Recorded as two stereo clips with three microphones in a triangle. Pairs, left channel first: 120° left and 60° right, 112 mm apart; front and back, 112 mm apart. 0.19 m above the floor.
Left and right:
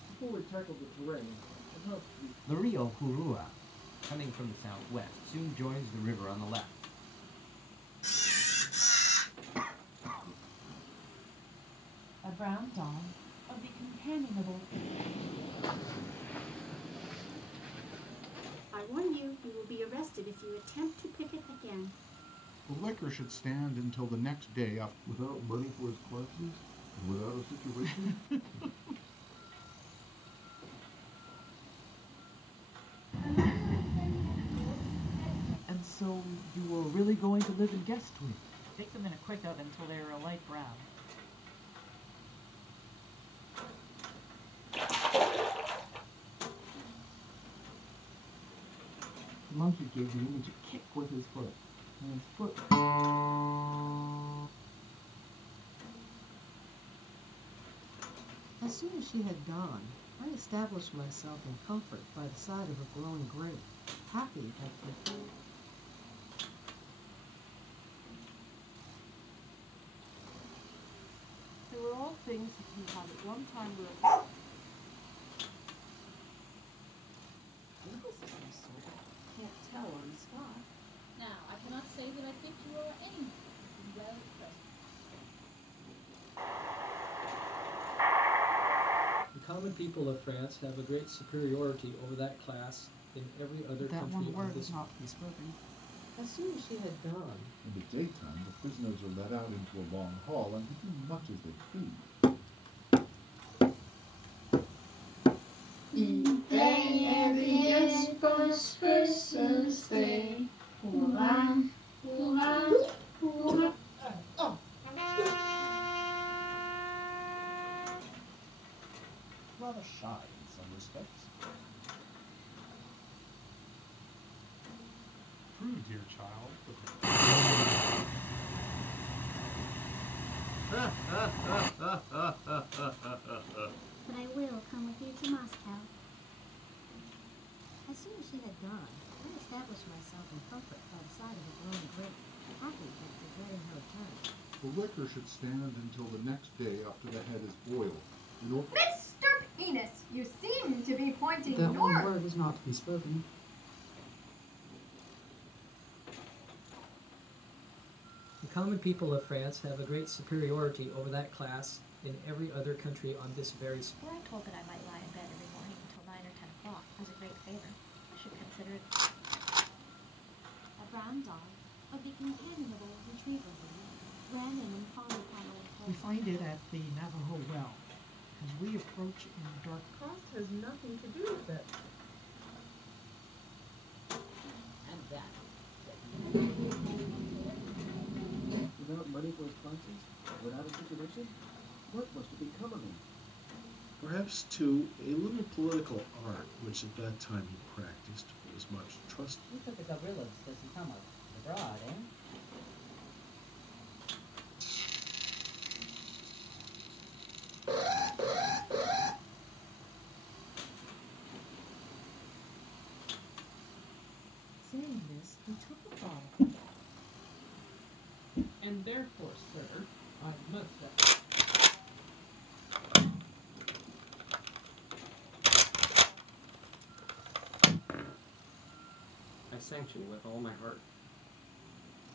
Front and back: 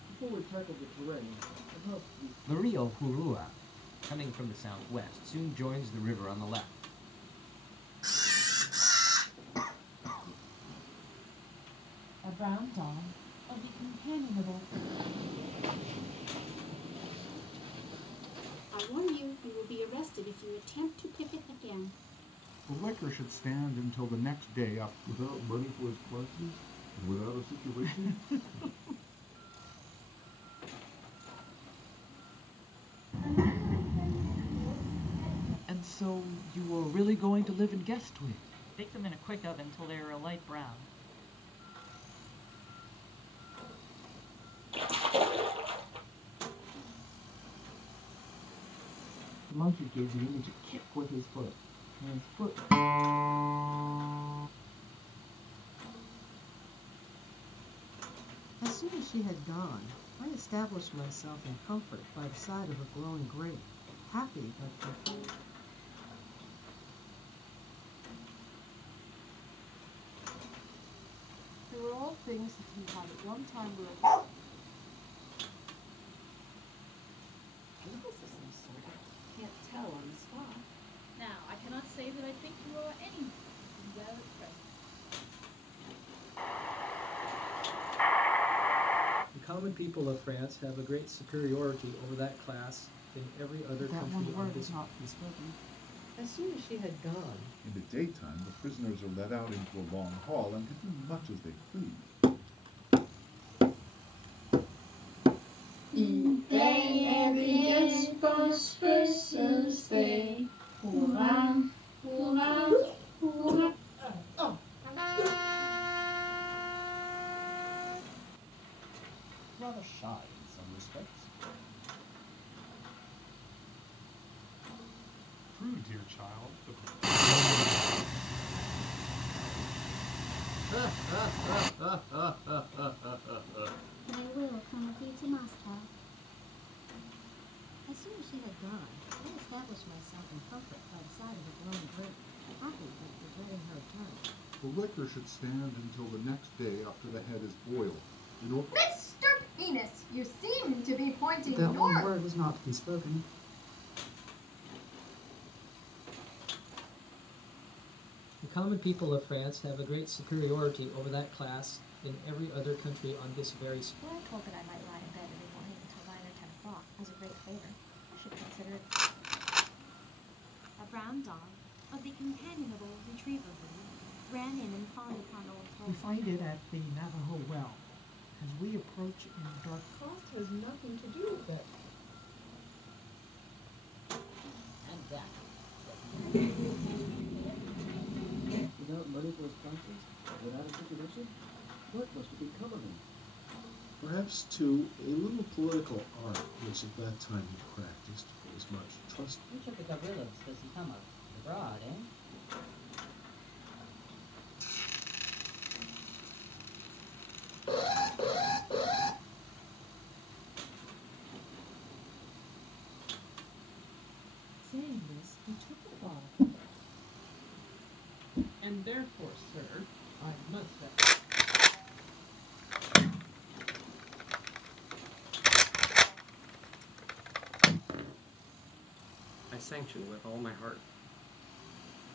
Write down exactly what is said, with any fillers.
fully tackled the terrain and helped you. The Rio Hurua, coming from the southwest, soon joins the river on the left. A brown dog of the companionable. I warn you, you will be arrested if you attempt to picket again. The liquor should stand until the next day up. Without money for his classes? Without a situation? And so, you were really going to live in Guestwick? Bake them in a quick oven until they are a light brown. The monkey gave the image a kick with his foot. And his foot... As soon as she had gone, I established myself in comfort by the side of a glowing grate, happy that the... They were all things that he had at one time were... Papers of some sort. Can't tell on the spot. Now, I cannot say that I think you are anything well at present. The common people of France have a great superiority over that class in every other that country. That one word was not to be spoken. As soon as she had gone. In the daytime, the prisoners are led out into a long hall and can do much as they please. Rather shy in some respects. True, dear child. The I will come with you to Moscow. As soon as she had gone, I established myself in comfort by the side of a glowing grate, happy but regretting her return. The liquor should stand until the next day after the head is boiled. In order Mister Penis, you seem to be pointing that north. That one word was not to be spoken. The common people of France have a great superiority over that class in every other country on this very spot. Were I told that I might lie in bed every morning until nine or ten o'clock as a great favor, I should consider it a brown dog of the companionable retriever breed ran in and fawned upon old Chloe. We find it at the Navajo well. As we approach in the dark... Cost has nothing to do with it. And that, said he. Without money for his classes, without a situation, what was to become of him? Perhaps, too, a little political art, which at that time he practiced, was much trusted. Which of the gorillas does he come of? The broad, eh? Saying this, he took a bottle. And therefore, sir, I must say... I sanction with all my heart.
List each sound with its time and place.
0.1 s a man speaking: 165° left, 2.5 m
2.5 s a man speaking: 70° left, 1.4 m
8.0 s a camera shutter: 125° left, 1.6 m
9.6 s a cough: 5° left, 1.1 m
12.2 s a woman speaking: 135° right, 4.5 m
14.7 s footsteps: 120° left, 1.5 m; by 18.6 s 135° right, 4.5 m
18.7 s a woman speaking: straight ahead, 2.5 m
22.7 s a man speaking: 45° left, 1.1 m
25.1 s a man speaking: 125° right, 1.6 m
27.8 s a giggle: 35° left, 1.4 m
33.1 s a child speaking: 150° right, 0.7 m
35.7 s a woman speaking: 90° left, 1.1 m
38.8 s a man speaking: 70° right, 1.4 m
44.7 s a splash: 150° right, 2.5 m
49.5 s a woman speaking: 120° right, 1.5 m
52.7 s a guitar: 110° left, 0.6 m
58.6 s a woman speaking: 40° right, 1.3 m
65.1 s a snare drum: 25° left, 1.6 m
71.7 s a woman speaking: 170° left, 1.5 m
74.0 s a dog barking: 55° left, 1.9 m
77.8 s a woman speaking: 110° right, 4.5 m
81.2 s a woman speaking: 110° right, 4 m
86.4 s an explosion: 60° right, 1.3 m
89.3 s a man speaking: 125° left, 2 m
93.8 s a woman speaking: 155° right, 1.3 m
96.2 s a woman speaking: 100° right, 4 m
97.6 s a man speaking: 90° right, 2.5 m
102.2 s hammering: 150° left, 1.1 m
105.9 s singing: 155° left, 2.5 m
112.7 s a shout: 110° right, 5 m
114.8 s a trumpet: 135° left, 2.0 m
119.6 s a man speaking: 120° right, 4.5 m
125.5 s a man speaking: 115° right, 1.3 m
127.0 s snoring: 100° left, 0.7 m
130.7 s laughter: 165° right, 2 m
134.1 s a woman speaking: 30° left, 1.5 m
137.9 s a woman speaking: 160° left, 1.5 m
144.6 s a man speaking: 40° right, 2.5 m
148.7 s a shout: 20° right, 1.6 m
151.5 s a woman speaking: 135° left, 2.5 m
158.4 s a man speaking: 15° right, 2 m
164.0 s a woman speaking: 175° right, 1.6 m
168.9 s a rattle: 95° right, 0.8 m
170.8 s a woman speaking: 90° right, 1.9 m
175.9 s a man speaking: 35° left, 1.3 m
179.9 s a woman speaking: 5° left, 2.5 m
184.8 s a man speaking: 125° right, 3 m
186.1 s a child speaking: 20° right, 2 m
188.8 s a man speaking: 155° right, 4 m
194.0 s a man speaking: 30° left, 2 m
199.5 s a man speaking: 170° right, 4 m
204.6 s frying: 65° right, 0.9 m
207.7 s an alarm: 25° right, 2.5 m
214.6 s a woman speaking: straight behind, 2.5 m
216.4 s a whoosh: 135° left, 1.7 m
218.6 s a woman speaking: 140° left, 2.5 m
221.0 s a rattle: 85° right, 0.6 m
227.9 s a dropped coin: 170° right, 0.6 m
229.5 s a man speaking: 85° left, 1.9 m